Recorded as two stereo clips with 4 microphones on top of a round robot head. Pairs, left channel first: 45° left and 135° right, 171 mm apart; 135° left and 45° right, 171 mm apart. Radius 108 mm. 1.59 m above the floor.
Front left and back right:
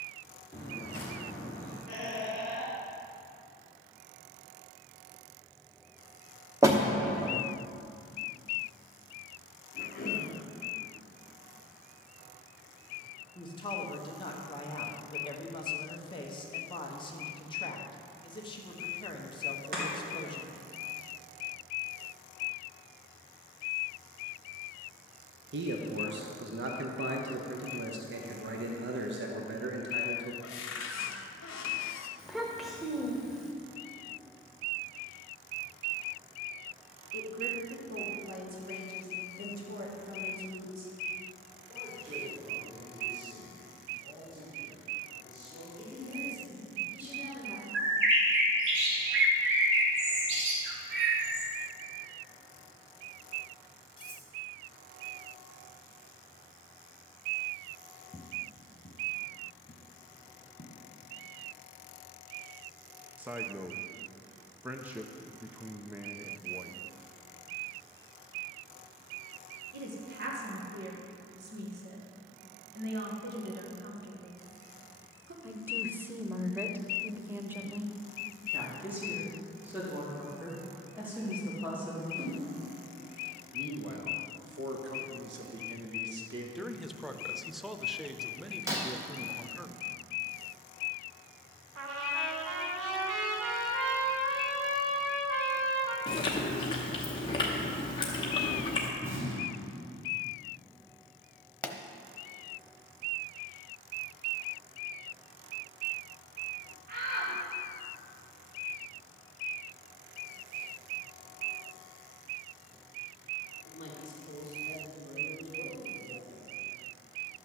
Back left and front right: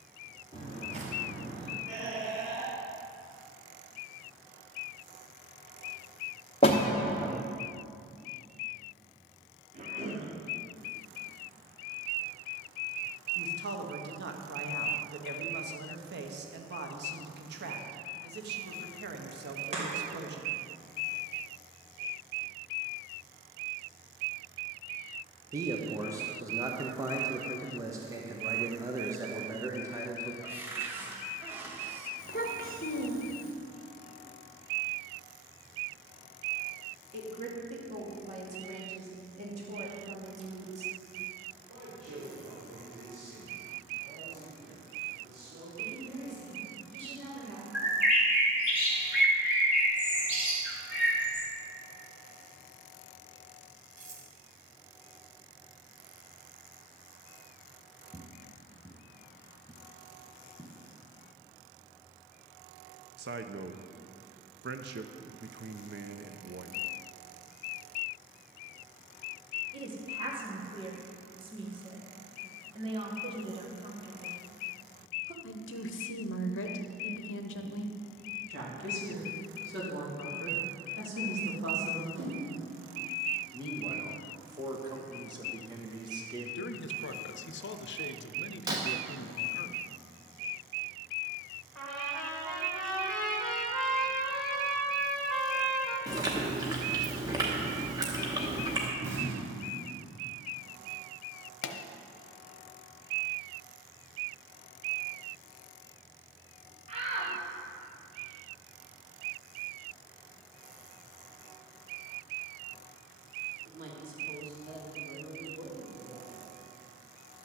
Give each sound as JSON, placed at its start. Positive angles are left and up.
{"t": 0.5, "sound": "footsteps", "azimuth_deg": -15, "distance_m": 1.6}
{"t": 1.9, "sound": "laughter", "azimuth_deg": -90, "distance_m": 4.5}
{"t": 6.6, "sound": "a door slam", "azimuth_deg": 165, "distance_m": 0.7}
{"t": 9.7, "sound": "a cough", "azimuth_deg": 5, "distance_m": 1.3}
{"t": 13.3, "sound": "a man speaking", "azimuth_deg": -20, "distance_m": 1.3}
{"t": 19.7, "sound": "chopping", "azimuth_deg": -95, "distance_m": 3.5}
{"t": 25.5, "sound": "a man speaking", "azimuth_deg": -120, "distance_m": 0.9}
{"t": 30.4, "sound": "a cupboard door", "azimuth_deg": 35, "distance_m": 0.8}
{"t": 32.2, "sound": "a child speaking", "azimuth_deg": 135, "distance_m": 1.0}
{"t": 37.1, "sound": "a woman speaking", "azimuth_deg": -95, "distance_m": 2.5}
{"t": 41.7, "sound": "a man speaking", "azimuth_deg": -70, "distance_m": 4.5}
{"t": 45.8, "sound": "a woman speaking", "azimuth_deg": -55, "distance_m": 4.0}
{"t": 47.7, "sound": "a bird", "azimuth_deg": -125, "distance_m": 2.5}
{"t": 54.0, "sound": "cutlery clinking", "azimuth_deg": -10, "distance_m": 1.1}
{"t": 58.1, "sound": "footsteps", "azimuth_deg": 40, "distance_m": 1.7}
{"t": 63.2, "sound": "a man speaking", "azimuth_deg": -55, "distance_m": 0.5}
{"t": 69.7, "sound": "a woman speaking", "azimuth_deg": -105, "distance_m": 2.0}
{"t": 75.4, "sound": "a woman speaking", "azimuth_deg": 145, "distance_m": 0.8}
{"t": 78.5, "sound": "a woman speaking", "azimuth_deg": -55, "distance_m": 3.0}
{"t": 82.1, "sound": "a whoosh", "azimuth_deg": -60, "distance_m": 4.5}
{"t": 83.5, "sound": "a man speaking", "azimuth_deg": -110, "distance_m": 1.5}
{"t": 86.5, "sound": "a man speaking", "azimuth_deg": 135, "distance_m": 0.7}
{"t": 88.7, "sound": "breaking glass", "azimuth_deg": -85, "distance_m": 0.7}
{"t": 91.8, "sound": "a trumpet", "azimuth_deg": -135, "distance_m": 2.5}
{"t": 96.1, "sound": "chewing", "azimuth_deg": 5, "distance_m": 0.7}
{"t": 99.0, "sound": "an explosion", "azimuth_deg": -55, "distance_m": 3.5}
{"t": 101.6, "sound": "a pop", "azimuth_deg": 125, "distance_m": 0.8}
{"t": 106.9, "sound": "a shout", "azimuth_deg": -100, "distance_m": 2.5}
{"t": 113.7, "sound": "a woman speaking", "azimuth_deg": 0, "distance_m": 2.0}